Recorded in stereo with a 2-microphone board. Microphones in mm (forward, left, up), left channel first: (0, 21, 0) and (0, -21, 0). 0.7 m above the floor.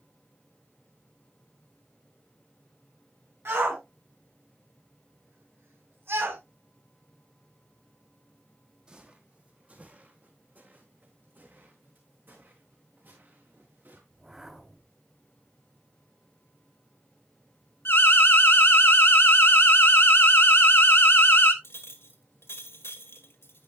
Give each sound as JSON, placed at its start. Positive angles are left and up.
{"t": 3.5, "sound": "a shout", "side_deg": -80, "distance_m": 5.0}
{"t": 8.9, "sound": "footsteps", "side_deg": -25, "distance_m": 2.0}
{"t": 14.1, "sound": "a whoosh", "side_deg": -10, "distance_m": 2.5}
{"t": 17.9, "sound": "an alarm", "side_deg": 65, "distance_m": 1.2}
{"t": 21.6, "sound": "a clink", "side_deg": 80, "distance_m": 2.0}